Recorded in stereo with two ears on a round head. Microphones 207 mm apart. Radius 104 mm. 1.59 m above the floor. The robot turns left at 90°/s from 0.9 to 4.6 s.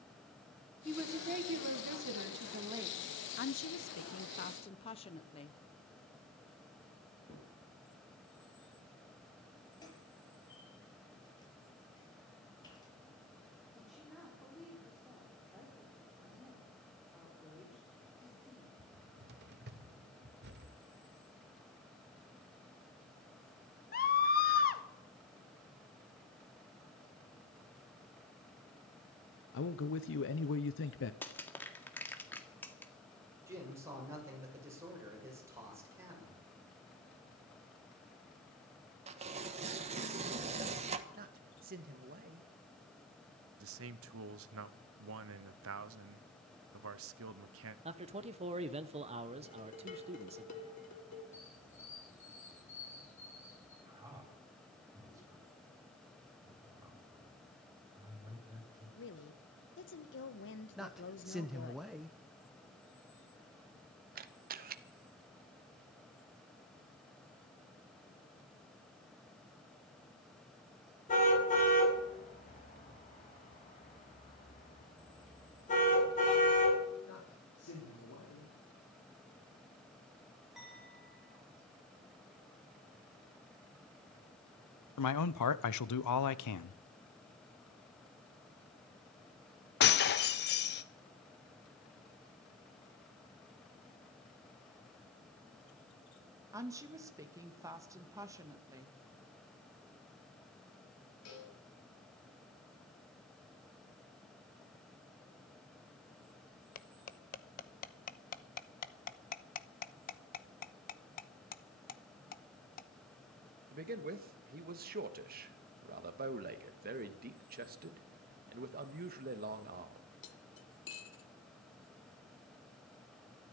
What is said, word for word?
He was a regular visitor to the lake, and she was speaking fast and passionately. I will go with you anywhere you think best. Jim saw nothing but the disorder of his tossed cabin. Not send him away. The same tools, not one in a thousand of our skilled mechanics. After twenty-four eventful hours, our two students... Really, it's an ill wind that blows no good. Not send him away. For my own part, I shall do all I can. And she was speaking fast and passionately. To begin with, he was shortish, rather bow-legged, very deep-chested, and with unusually long arms.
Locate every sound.
0.8 s a woman speaking: 5° left, 2.0 m; by 3.0 s 175° left, 2.0 m
3.4 s a woman speaking: 135° left, 0.8 m; by 5.6 s 25° left, 0.8 m
7.3 s a crack: 20° left (ahead or behind), 6 m
13.7 s a woman speaking: centre (ahead or behind), 4.5 m
18.8 s a cupboard door: 45° right (ahead or behind), 1.8 m
23.9 s a scream: 40° left (ahead or behind), 1.4 m
29.5 s a man speaking: 60° left (ahead or behind), 0.8 m
31.2 s crushing: 10° left (ahead or behind), 1.8 m
33.5 s a man speaking: 10° right (ahead or behind), 6.5 m
39.1 s tearing paper: 30° right (ahead or behind), 1.2 m
41.1 s a man speaking: 40° right (ahead or behind), 1.5 m
43.6 s a man speaking: 60° right (ahead or behind), 0.9 m
47.9 s a man speaking: 30° right (ahead or behind), 1.0 m
49.5 s dishes clattering: 35° left (ahead or behind), 2.5 m
51.3 s a squeak: 35° left (ahead or behind), 7 m
53.9 s a man speaking: 15° right (ahead or behind), 9 m
59.0 s a woman speaking: 55° left (ahead or behind), 1.3 m
60.8 s a man speaking: centre (ahead or behind), 0.8 m
64.2 s a camera shutter: 40° right (ahead or behind), 0.9 m
71.1 s a car horn: 35° left (ahead or behind), 6.5 m
77.1 s a man speaking: 75° left (ahead or behind), 4 m
80.6 s a clink: centre (ahead or behind), 6.5 m
85.0 s a man speaking: 80° left, 0.8 m
89.8 s breaking glass: 50° left (ahead or behind), 1.0 m
96.5 s a woman speaking: 15° right (ahead or behind), 1.7 m
101.2 s a cowbell: 75° left (ahead or behind), 6 m
106.8 s cutlery clinking: 40° left (ahead or behind), 0.8 m
113.7 s a man speaking: 40° right (ahead or behind), 1.4 m
120.2 s cutlery clinking: 60° left (ahead or behind), 1.8 m